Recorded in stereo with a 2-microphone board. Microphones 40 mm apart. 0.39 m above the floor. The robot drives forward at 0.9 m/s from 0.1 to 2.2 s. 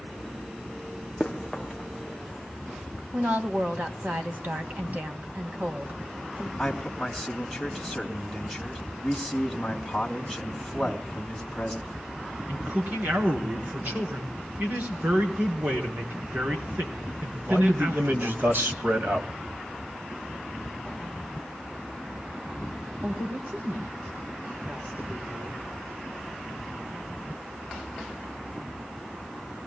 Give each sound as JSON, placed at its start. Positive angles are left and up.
{"t": 1.2, "sound": "running footsteps", "side_deg": 5, "distance_m": 1.3}
{"t": 3.1, "sound": "a woman speaking", "side_deg": -45, "distance_m": 2.5}
{"t": 6.6, "sound": "a man speaking", "side_deg": 5, "distance_m": 3.0}
{"t": 12.5, "sound": "a man speaking", "side_deg": -50, "distance_m": 6.0}
{"t": 17.5, "sound": "a man speaking", "side_deg": -65, "distance_m": 1.9}
{"t": 23.0, "sound": "a woman speaking", "side_deg": -65, "distance_m": 6.0}